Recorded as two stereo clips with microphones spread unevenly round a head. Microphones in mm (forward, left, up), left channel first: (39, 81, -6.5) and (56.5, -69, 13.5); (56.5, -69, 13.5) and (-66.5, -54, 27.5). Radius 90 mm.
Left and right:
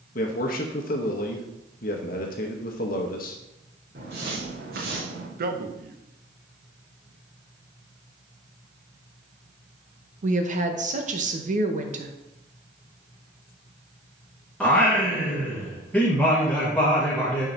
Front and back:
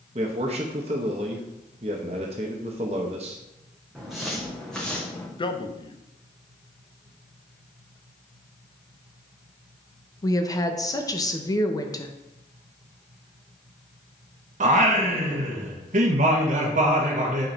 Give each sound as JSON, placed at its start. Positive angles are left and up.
{"t": 0.1, "sound": "a man speaking", "azimuth_deg": 125, "distance_m": 1.0}
{"t": 4.0, "sound": "footsteps", "azimuth_deg": -105, "distance_m": 2.5}
{"t": 5.4, "sound": "a man speaking", "azimuth_deg": -60, "distance_m": 0.9}
{"t": 10.2, "sound": "a woman speaking", "azimuth_deg": -55, "distance_m": 0.9}
{"t": 14.6, "sound": "singing", "azimuth_deg": 175, "distance_m": 1.3}